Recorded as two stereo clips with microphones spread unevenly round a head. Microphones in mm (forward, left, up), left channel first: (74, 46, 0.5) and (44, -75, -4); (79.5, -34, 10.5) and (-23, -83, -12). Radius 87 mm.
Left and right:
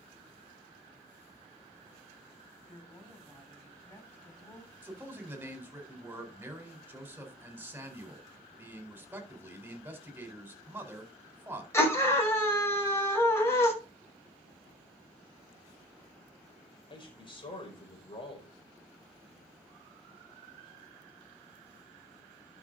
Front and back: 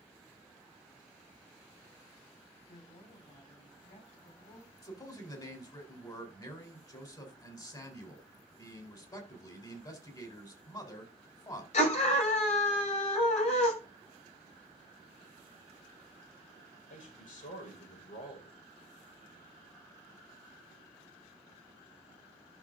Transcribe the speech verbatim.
Supposing the names written were Mary, Joseph, and Samuel, being respectively the investigator's mother, father. I should be sorry for the brawl.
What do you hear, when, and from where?
2.7 s a woman speaking: 5° right, 6 m; by 4.7 s 10° left, 5.5 m
4.8 s a man speaking: 30° right, 4 m
11.7 s a scream: 10° left, 6 m
16.9 s a man speaking: 30° left, 5 m